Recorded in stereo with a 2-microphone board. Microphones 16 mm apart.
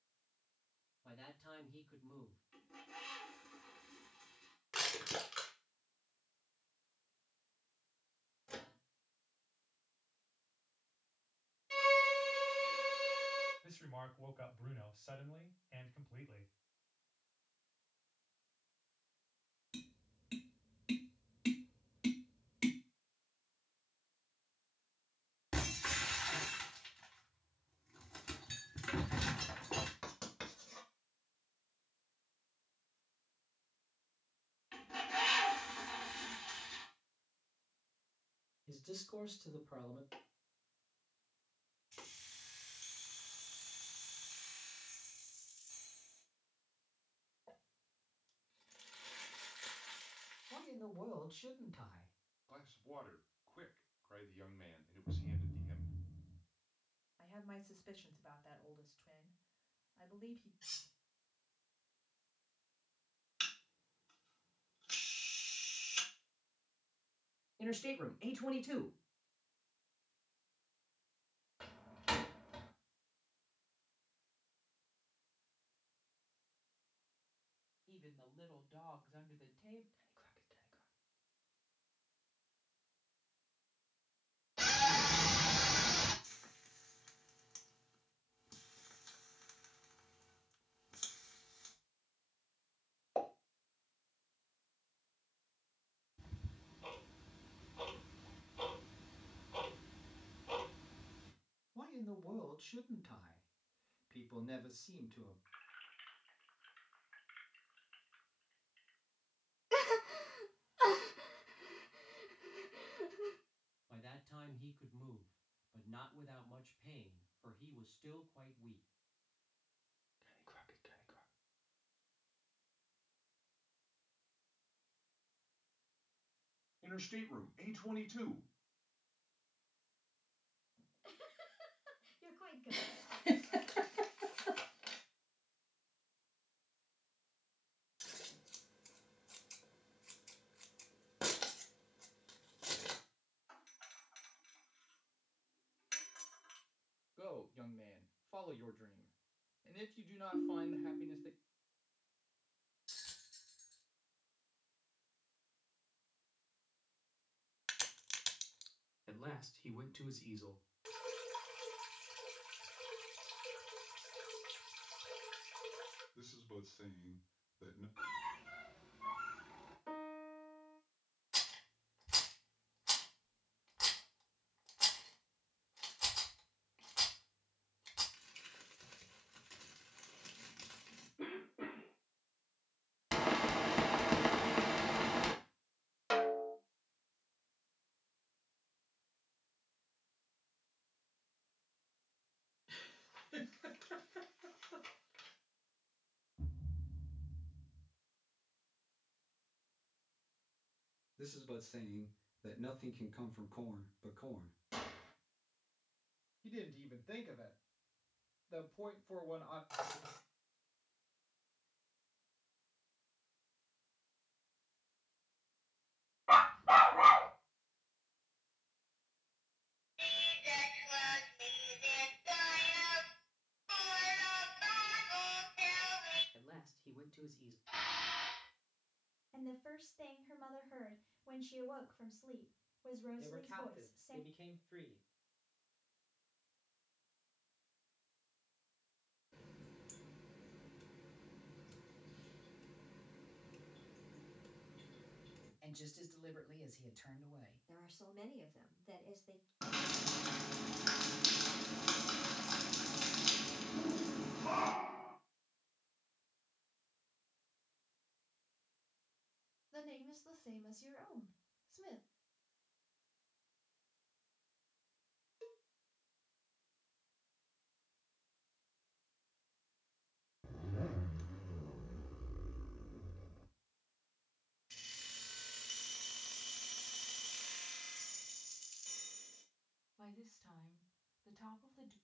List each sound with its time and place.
1.0 s a man speaking: 35° left (ahead or behind), 1.5 m
2.5 s a bird: 45° left (ahead or behind), 1.2 m
4.7 s crushing: 20° right (ahead or behind), 1.3 m
8.5 s a microwave: 40° left (ahead or behind), 0.7 m
11.7 s a violin: 15° left (ahead or behind), 1.7 m
13.6 s a man speaking: 30° left (ahead or behind), 1.9 m
19.7 s tapping: 15° left (ahead or behind), 0.7 m
25.5 s breaking glass: 40° left (ahead or behind), 1.8 m
30.0 s writing: 45° left (ahead or behind), 2.0 m
34.7 s a bird: 35° left (ahead or behind), 1.6 m
38.7 s a man speaking: 25° right (ahead or behind), 1.6 m
40.1 s chopping: 10° left (ahead or behind), 1.7 m
41.9 s keys jangling: 35° left (ahead or behind), 1.9 m
47.5 s crumpling: 20° left (ahead or behind), 0.8 m
50.5 s a man speaking: 40° left (ahead or behind), 1.7 m
52.5 s a man speaking: 45° left (ahead or behind), 1.5 m
55.1 s a thud: 15° left (ahead or behind), 0.6 m
57.2 s a woman speaking: 25° left (ahead or behind), 0.9 m
60.6 s cutlery clinking: 35° left (ahead or behind), 0.9 m
63.4 s a camera shutter: 25° left (ahead or behind), 1.4 m
67.6 s a man speaking: 5° left (ahead or behind), 0.9 m
71.6 s a door slam: 35° right (ahead or behind), 0.5 m
77.9 s a woman speaking: 35° left (ahead or behind), 1.4 m
79.9 s whispering: 10° right (ahead or behind), 1.6 m
84.6 s a scream: 5° left (ahead or behind), 1.2 m
86.2 s frying: 20° left (ahead or behind), 0.9 m
93.2 s a pop: 55° left (ahead or behind), 1.6 m
96.2 s ticking: 25° left (ahead or behind), 1.7 m
101.8 s a man speaking: 40° left (ahead or behind), 1.2 m
105.5 s keys jangling: 25° left (ahead or behind), 1.9 m
109.7 s a gasp: 10° right (ahead or behind), 0.5 m
113.9 s a man speaking: 30° left (ahead or behind), 1.6 m
120.2 s whispering: 40° left (ahead or behind), 1.0 m
126.8 s a man speaking: 55° left (ahead or behind), 1.3 m
130.8 s a giggle: 40° left (ahead or behind), 1.2 m
132.7 s a giggle: 80° left, 1.0 m
138.0 s scissors: 15° right (ahead or behind), 0.6 m
143.5 s a doorbell: 15° right (ahead or behind), 1.4 m
147.2 s a man speaking: 15° right (ahead or behind), 0.8 m
150.3 s a ringtone: centre (ahead or behind), 0.6 m
152.9 s a bell: 25° left (ahead or behind), 1.9 m
157.7 s a crack: 5° left (ahead or behind), 0.6 m
159.1 s a man speaking: 40° left (ahead or behind), 1.1 m
160.8 s dripping: 50° right (ahead or behind), 0.5 m
166.2 s a man speaking: 10° left (ahead or behind), 1.1 m
168.0 s a squeak: 35° left (ahead or behind), 1.4 m
169.9 s a piano: 10° left (ahead or behind), 0.7 m
171.3 s a rattle: 5° right (ahead or behind), 0.9 m
178.1 s crumpling: 5° right (ahead or behind), 0.8 m
181.2 s a cough: 25° left (ahead or behind), 1.7 m
183.1 s a pop: centre (ahead or behind), 0.9 m
186.1 s a snare drum: 5° left (ahead or behind), 0.5 m
192.7 s a giggle: 10° left (ahead or behind), 1.4 m
196.4 s a thud: 55° left (ahead or behind), 1.6 m
201.2 s a man speaking: 30° right (ahead or behind), 1.3 m
204.7 s a gunshot: 20° right (ahead or behind), 1.2 m
206.4 s a woman speaking: 40° left (ahead or behind), 1.1 m
209.7 s a drawer: 15° right (ahead or behind), 0.6 m
216.3 s a dog barking: 15° left (ahead or behind), 1.2 m
220.0 s singing: 20° left (ahead or behind), 1.0 m
226.3 s a man speaking: 30° left (ahead or behind), 0.9 m
227.7 s dishes clattering: 25° left (ahead or behind), 1.8 m
229.3 s a woman speaking: 15° left (ahead or behind), 1.8 m
233.2 s a man speaking: 15° left (ahead or behind), 1.3 m
239.3 s a running tap: 5° right (ahead or behind), 0.8 m
245.6 s a man speaking: 20° left (ahead or behind), 1.9 m
247.7 s a woman speaking: 20° right (ahead or behind), 0.9 m
249.6 s dripping: 5° left (ahead or behind), 0.7 m
253.7 s a shout: 5° right (ahead or behind), 1.7 m
259.7 s a woman speaking: 25° left (ahead or behind), 2.0 m
265.4 s a cowbell: 45° right (ahead or behind), 0.6 m
270.4 s a zipper: 60° left (ahead or behind), 0.6 m
274.7 s keys jangling: 5° left (ahead or behind), 0.7 m
280.0 s a woman speaking: 10° left (ahead or behind), 1.7 m